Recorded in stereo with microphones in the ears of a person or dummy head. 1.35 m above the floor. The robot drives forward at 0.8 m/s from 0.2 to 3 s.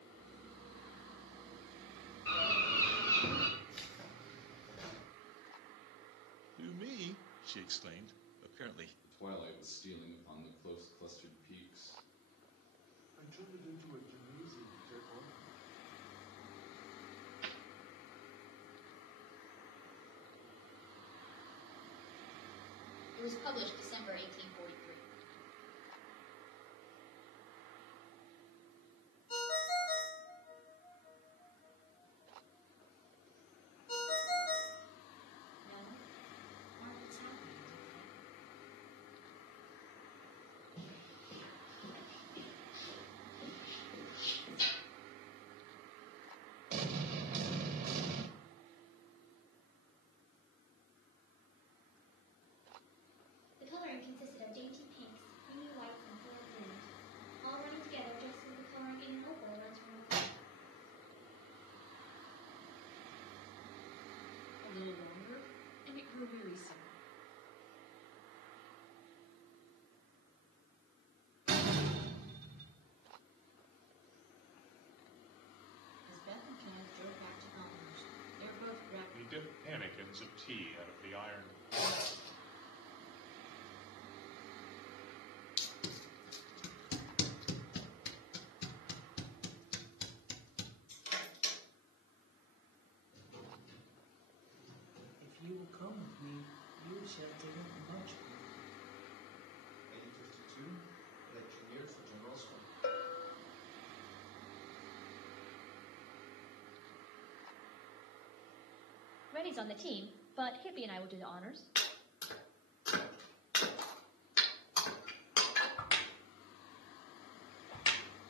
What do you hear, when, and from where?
2.2 s a bird: 15° left (ahead or behind), 4.5 m
3.7 s keys jangling: 5° left (ahead or behind), 4.5 m
6.6 s a man speaking: 60° right (ahead or behind), 0.5 m
9.0 s a man speaking: 45° left (ahead or behind), 1.4 m
13.2 s a man speaking: 15° right (ahead or behind), 3 m
17.4 s a cupboard door: 45° right (ahead or behind), 1.1 m
23.2 s a woman speaking: 25° left (ahead or behind), 2 m
29.3 s a ringtone: 30° left (ahead or behind), 1.5 m
35.6 s a woman speaking: 45° left (ahead or behind), 4 m
40.8 s footsteps: 15° left (ahead or behind), 5 m; by 44.8 s 25° left (ahead or behind), 2.5 m
46.7 s an explosion: 45° right (ahead or behind), 1.6 m
53.6 s a woman speaking: 40° left (ahead or behind), 2.5 m
60.1 s knocking: 40° right (ahead or behind), 2 m
64.6 s a woman speaking: 40° left (ahead or behind), 1.1 m
71.5 s a door slam: 45° right (ahead or behind), 2 m
76.1 s a woman speaking: 60° right (ahead or behind), 1.4 m
79.1 s a man speaking: 5° right (ahead or behind), 1.3 m
81.7 s a zipper: 55° left (ahead or behind), 1.6 m
85.6 s tape being pulled: 55° left (ahead or behind), 1.1 m
90.9 s crushing: 45° left (ahead or behind), 4 m
93.1 s a drawer: 60° left (ahead or behind), 5.5 m
95.2 s a woman speaking: 55° right (ahead or behind), 2.0 m
99.9 s a man speaking: 20° left (ahead or behind), 6 m
102.8 s a bell: 50° left (ahead or behind), 0.5 m
109.3 s a woman speaking: centre (ahead or behind), 1.0 m
111.8 s chopping: 60° left (ahead or behind), 1.9 m
115.8 s a crack: 30° left (ahead or behind), 1.4 m